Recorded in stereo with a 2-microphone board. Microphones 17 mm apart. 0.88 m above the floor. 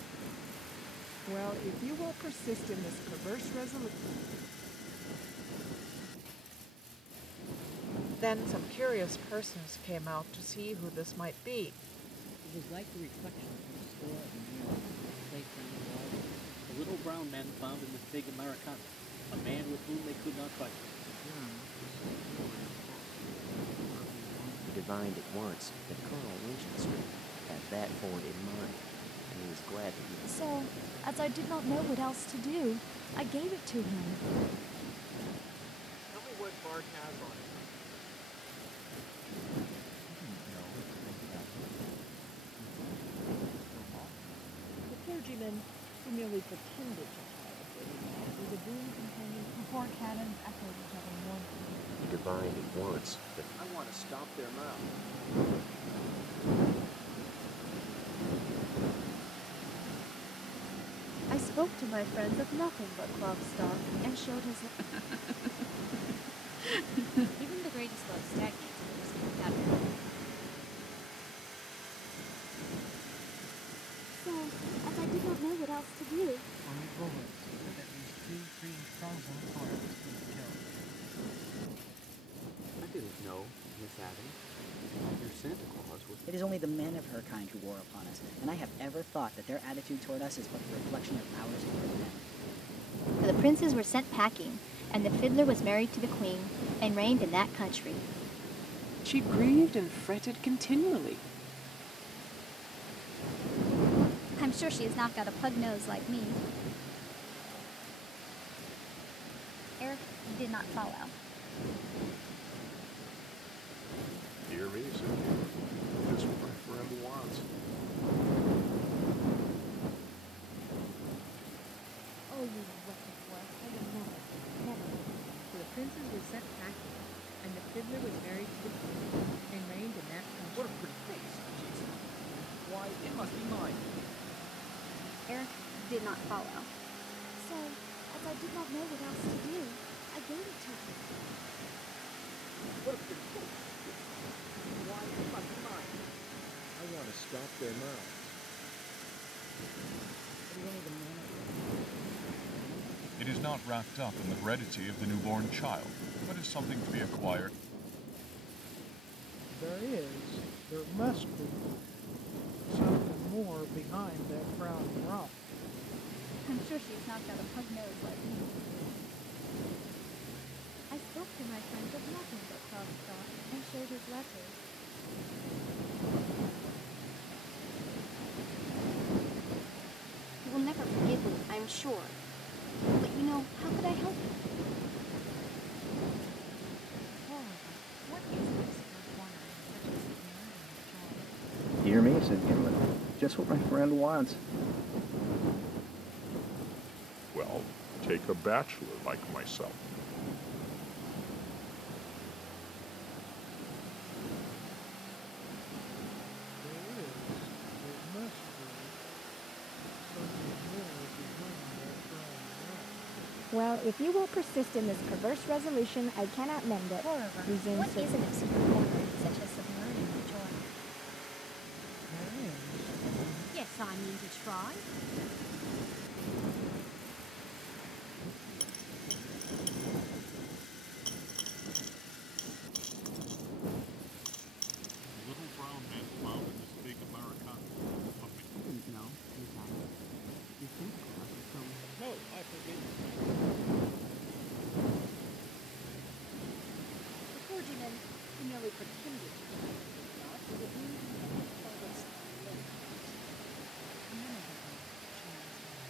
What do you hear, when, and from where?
1.3 s a woman speaking: 10° left (ahead or behind)
8.2 s a woman speaking: 75° left (ahead or behind)
12.4 s a man speaking: 75° left (ahead or behind)
16.7 s a man speaking: 65° left (ahead or behind)
21.1 s a man speaking: 80° left
24.7 s a man speaking: 15° left (ahead or behind)
30.3 s a woman speaking: 5° right (ahead or behind)
36.1 s a man speaking: 80° left
40.0 s a man speaking: 55° left (ahead or behind)
44.9 s a woman speaking: 55° left (ahead or behind)
49.6 s a woman speaking: 25° left (ahead or behind)
52.0 s a man speaking: 25° right (ahead or behind)
53.6 s a man speaking: 45° right (ahead or behind)
61.3 s a woman speaking: 10° left (ahead or behind)
64.8 s laughter: 30° right (ahead or behind)
67.4 s a woman speaking: 15° left (ahead or behind)
74.2 s a woman speaking: 5° left (ahead or behind)
76.7 s a man speaking: 25° right (ahead or behind)
82.8 s a man speaking: 5° left (ahead or behind)
86.3 s a man speaking: 5° right (ahead or behind)
93.2 s a woman speaking: 70° left (ahead or behind)
99.0 s a woman speaking: 5° right (ahead or behind)
104.4 s a woman speaking: 5° left (ahead or behind)
109.8 s a woman speaking: 85° left
114.5 s a man speaking: 20° left (ahead or behind)
122.3 s a woman speaking: 45° left (ahead or behind)
125.5 s a woman speaking: 80° left
130.6 s a man speaking: 25° right (ahead or behind)
135.3 s a woman speaking: 30° right (ahead or behind)
137.4 s a woman speaking: 10° left (ahead or behind)
142.8 s a man speaking: 5° left (ahead or behind)
146.8 s a man speaking: 75° left (ahead or behind)
150.5 s a man speaking: 20° left (ahead or behind)
153.2 s a man speaking: 85° left
159.6 s a man speaking: 50° left (ahead or behind)
166.4 s a woman speaking: 60° left (ahead or behind)
170.9 s a woman speaking: 65° right (ahead or behind)
180.4 s a woman speaking: 25° right (ahead or behind)
187.3 s a woman speaking: 55° left (ahead or behind)
191.8 s a man speaking: 60° right (ahead or behind)
197.3 s a man speaking: 45° left (ahead or behind)
206.6 s a man speaking: 45° left (ahead or behind)
213.5 s a woman speaking: 20° right (ahead or behind)
217.0 s a woman speaking: 5° right (ahead or behind)
222.1 s a man speaking: 15° right (ahead or behind)
223.5 s a woman speaking: 35° left (ahead or behind)
228.6 s a dropped coin: 80° left
235.2 s a man speaking: 5° right (ahead or behind)
238.5 s a man speaking: 30° left (ahead or behind)
241.8 s a man speaking: 40° left (ahead or behind)
247.3 s a woman speaking: 20° left (ahead or behind)
254.1 s a woman speaking: 50° left (ahead or behind)